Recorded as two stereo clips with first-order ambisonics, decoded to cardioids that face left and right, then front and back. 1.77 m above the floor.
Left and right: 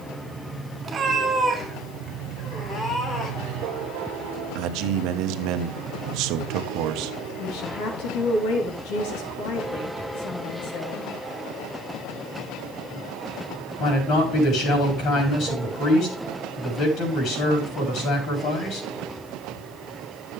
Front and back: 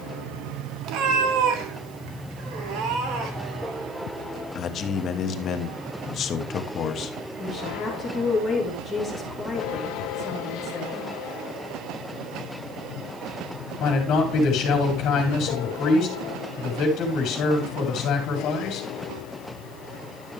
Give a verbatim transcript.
Ajib and his men so took horse. We shall have to do away with Jesus quietly, someone said. Might it not be the shallow kindness of the priest, the victim reserved for the sacrifice?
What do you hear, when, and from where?
0.8 s a cat meowing: 155° right, 2 m; by 3.6 s 145° left, 3.5 m
4.5 s a man speaking: 55° right, 1.2 m
7.4 s a woman speaking: 85° left, 4 m
13.8 s a man speaking: 50° left, 4 m